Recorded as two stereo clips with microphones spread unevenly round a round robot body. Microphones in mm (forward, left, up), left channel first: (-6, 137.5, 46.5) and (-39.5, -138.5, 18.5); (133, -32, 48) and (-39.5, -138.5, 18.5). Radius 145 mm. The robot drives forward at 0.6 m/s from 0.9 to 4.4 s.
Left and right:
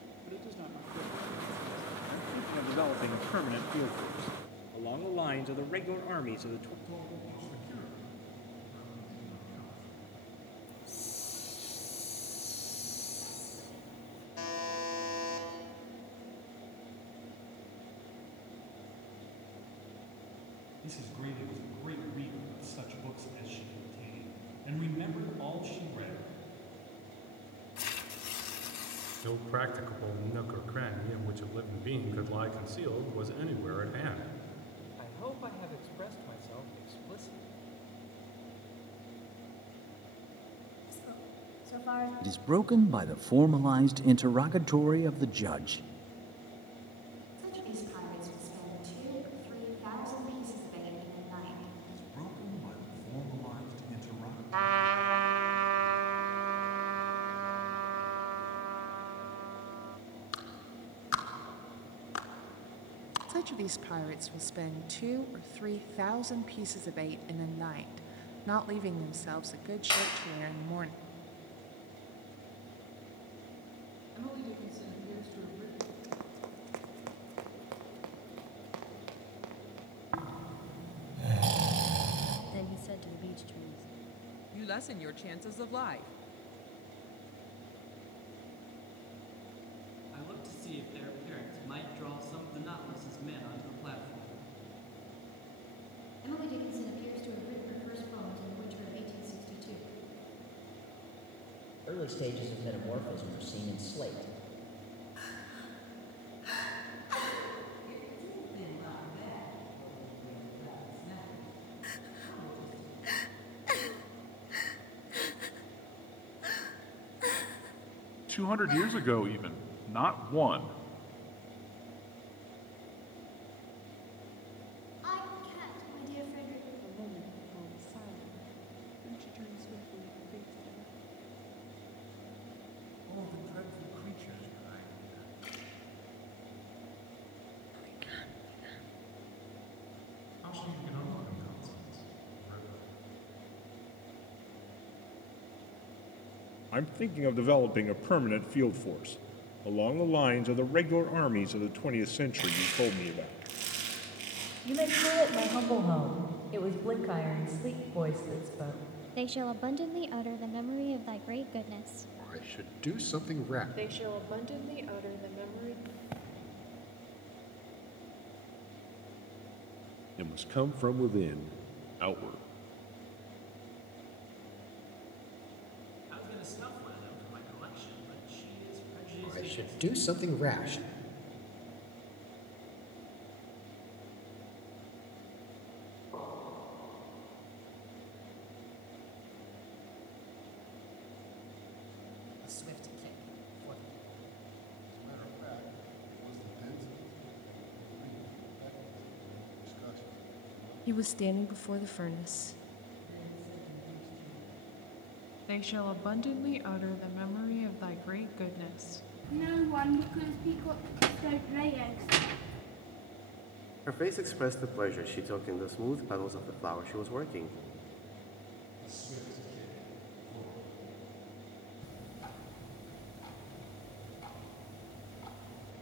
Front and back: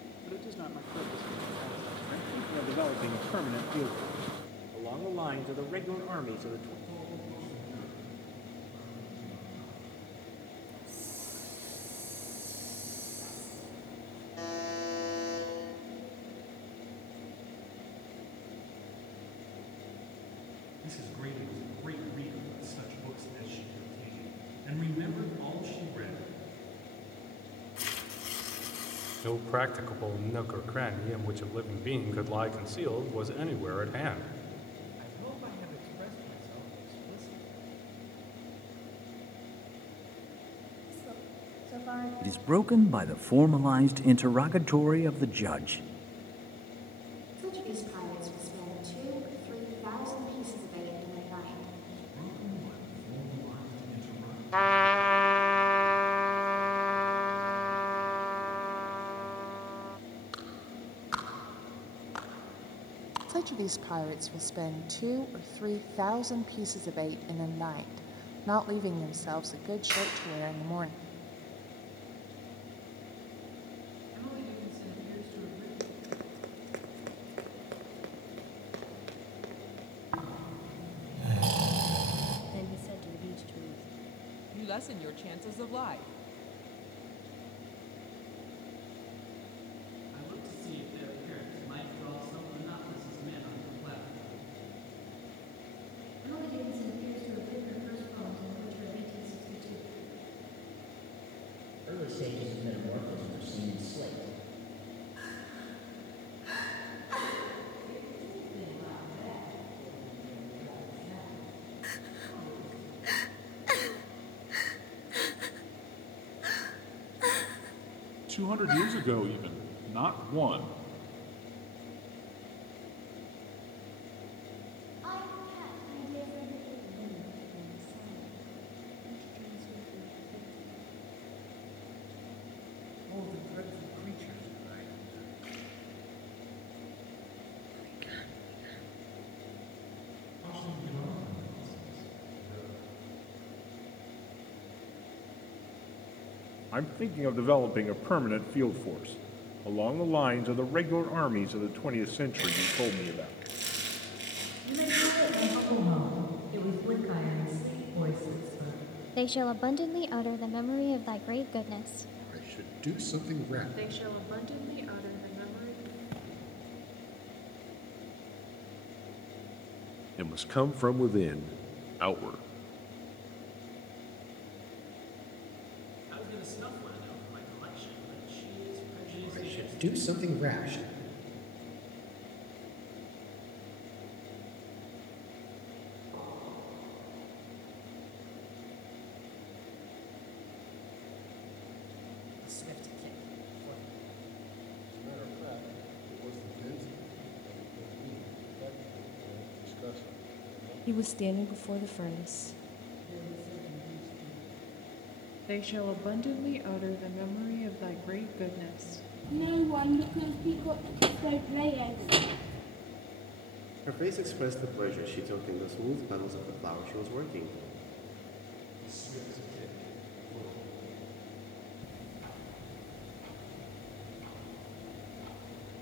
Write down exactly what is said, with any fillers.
but it does not much good. Developing permanent rule along the lines of the regular armies of the twelfth. Missus Grady was a great reader of such books as she contained, and remembered all she read. No practicable nook or cranny in which a living being could lie concealed was anywhere at hand. I hope I have expressed myself explicitly. So, so far... It is broken by the formalized interrogatory of the judge. Such is pirates would spend two, three thousand pieces of it in a night. Broken by the formalized interrogatory. Such of these pirates will spend two or three thousand pieces of eight in a night, not leaving themselves a good shirt to wear in the morning. Emily Dickinson appears to have written. Then he said to the beech trees, "You lessen your chances of life." I look to see if their appearance might draw some monotonous men onto the platform. Emily Dickinson appears to have written her first poem in the winter of eighteen sixty-two. Early stages of metamorphism are seen in slate. Two hundred years ago, even. Not one. I'm thinking of developing a permanent field force, along the lines of the regular armies of the twentieth century you told me about. You may call it my humble home. It was Blinkhire and Sleek voice that spoke. They shall abundantly utter the memory of thy great goodness. I should do something rapid. They shall abundantly utter the memory. It must come from within, outward. I should do something rash. A swift kick for them. As a matter of fact, it was the dentist that was discussion. He was standing before the furnace. They shall abundantly utter the memory of thy great goodness. No one, because peacocks don't lay eggs. Her face expressed the pleasure she took in the smooth petals of the flower she was working.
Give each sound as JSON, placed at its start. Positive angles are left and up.
{"t": 0.3, "sound": "a man speaking", "azimuth_deg": -35, "distance_m": 1.8}
{"t": 2.1, "sound": "a man speaking", "azimuth_deg": 50, "distance_m": 1.1}
{"t": 6.8, "sound": "a man speaking", "azimuth_deg": 135, "distance_m": 8.0}
{"t": 10.7, "sound": "a hiss", "azimuth_deg": 150, "distance_m": 1.2}
{"t": 14.4, "sound": "a buzzer", "azimuth_deg": 115, "distance_m": 4.5}
{"t": 20.8, "sound": "a man speaking", "azimuth_deg": -165, "distance_m": 5.5}
{"t": 27.8, "sound": "tearing paper", "azimuth_deg": 60, "distance_m": 1.6}
{"t": 29.2, "sound": "a man speaking", "azimuth_deg": -65, "distance_m": 2.0}
{"t": 35.0, "sound": "a man speaking", "azimuth_deg": 155, "distance_m": 2.5}
{"t": 40.9, "sound": "a woman speaking", "azimuth_deg": 120, "distance_m": 3.5}
{"t": 42.2, "sound": "a man speaking", "azimuth_deg": -120, "distance_m": 0.5}
{"t": 47.4, "sound": "a woman speaking", "azimuth_deg": -80, "distance_m": 8.5}
{"t": 51.8, "sound": "a man speaking", "azimuth_deg": 165, "distance_m": 5.0}
{"t": 54.5, "sound": "a trumpet", "azimuth_deg": -55, "distance_m": 1.0}
{"t": 60.3, "sound": "a clap", "azimuth_deg": 125, "distance_m": 2.0}
{"t": 63.3, "sound": "a woman speaking", "azimuth_deg": -95, "distance_m": 0.8}
{"t": 69.9, "sound": "a clap", "azimuth_deg": 160, "distance_m": 2.0}
{"t": 74.2, "sound": "a woman speaking", "azimuth_deg": -175, "distance_m": 7.0}
{"t": 75.8, "sound": "running footsteps", "azimuth_deg": -115, "distance_m": 1.3}
{"t": 80.1, "sound": "snoring", "azimuth_deg": -145, "distance_m": 2.5}
{"t": 82.5, "sound": "a woman speaking", "azimuth_deg": 85, "distance_m": 0.8}
{"t": 84.5, "sound": "a woman speaking", "azimuth_deg": 80, "distance_m": 0.6}
{"t": 90.1, "sound": "a man speaking", "azimuth_deg": 175, "distance_m": 7.0}
{"t": 96.2, "sound": "a woman speaking", "azimuth_deg": 155, "distance_m": 6.5}
{"t": 101.9, "sound": "a man speaking", "azimuth_deg": 155, "distance_m": 2.5}
{"t": 105.2, "sound": "crying", "azimuth_deg": 120, "distance_m": 7.0}
{"t": 107.9, "sound": "a woman speaking", "azimuth_deg": 140, "distance_m": 7.0}
{"t": 111.8, "sound": "crying", "azimuth_deg": 30, "distance_m": 0.6}
{"t": 118.3, "sound": "a man speaking", "azimuth_deg": 170, "distance_m": 0.9}
{"t": 125.0, "sound": "a woman speaking", "azimuth_deg": 130, "distance_m": 5.0}
{"t": 126.8, "sound": "a woman speaking", "azimuth_deg": 180, "distance_m": 1.7}
{"t": 133.1, "sound": "a man speaking", "azimuth_deg": -130, "distance_m": 4.5}
{"t": 135.4, "sound": "a splash", "azimuth_deg": 120, "distance_m": 4.5}
{"t": 137.7, "sound": "whispering", "azimuth_deg": -140, "distance_m": 1.2}
{"t": 140.4, "sound": "a man speaking", "azimuth_deg": 100, "distance_m": 7.5}
{"t": 146.7, "sound": "a man speaking", "azimuth_deg": 120, "distance_m": 0.6}
{"t": 152.4, "sound": "crushing", "azimuth_deg": -120, "distance_m": 5.5}
{"t": 154.7, "sound": "a woman speaking", "azimuth_deg": 175, "distance_m": 2.5}
{"t": 159.2, "sound": "a woman speaking", "azimuth_deg": -40, "distance_m": 0.8}
{"t": 162.2, "sound": "a man speaking", "azimuth_deg": 170, "distance_m": 1.8}
{"t": 163.8, "sound": "a woman speaking", "azimuth_deg": -160, "distance_m": 2.0}
{"t": 165.8, "sound": "a crack", "azimuth_deg": 180, "distance_m": 3.5}
{"t": 170.2, "sound": "a man speaking", "azimuth_deg": -75, "distance_m": 0.6}
{"t": 176.1, "sound": "a man speaking", "azimuth_deg": -135, "distance_m": 6.0}
{"t": 179.2, "sound": "a man speaking", "azimuth_deg": 155, "distance_m": 2.0}
{"t": 186.1, "sound": "an explosion", "azimuth_deg": 160, "distance_m": 2.5}
{"t": 192.4, "sound": "a man speaking", "azimuth_deg": -130, "distance_m": 3.5}
{"t": 194.9, "sound": "a man speaking", "azimuth_deg": -90, "distance_m": 4.0}
{"t": 200.9, "sound": "a woman speaking", "azimuth_deg": 85, "distance_m": 0.6}
{"t": 203.0, "sound": "a woman speaking", "azimuth_deg": -75, "distance_m": 5.5}
{"t": 205.5, "sound": "a woman speaking", "azimuth_deg": 85, "distance_m": 1.1}
{"t": 209.2, "sound": "a child speaking", "azimuth_deg": -90, "distance_m": 0.6}
{"t": 213.9, "sound": "a man speaking", "azimuth_deg": 170, "distance_m": 1.9}
{"t": 218.8, "sound": "a man speaking", "azimuth_deg": -160, "distance_m": 6.0}
{"t": 221.8, "sound": "ticking", "azimuth_deg": 160, "distance_m": 3.5}